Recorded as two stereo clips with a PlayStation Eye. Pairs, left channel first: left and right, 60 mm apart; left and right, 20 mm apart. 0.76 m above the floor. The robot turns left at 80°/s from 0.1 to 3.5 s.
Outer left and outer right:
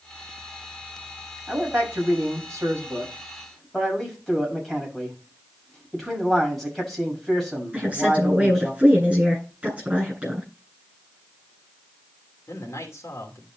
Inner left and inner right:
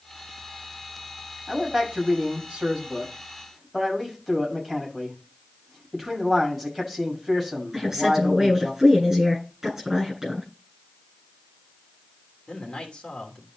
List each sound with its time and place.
1.5 s a man speaking: 20° right, 6 m; by 8.7 s straight behind, 6 m
7.7 s a woman speaking: 25° right (ahead or behind), 8 m
12.5 s a man speaking: 55° left (ahead or behind), 2.5 m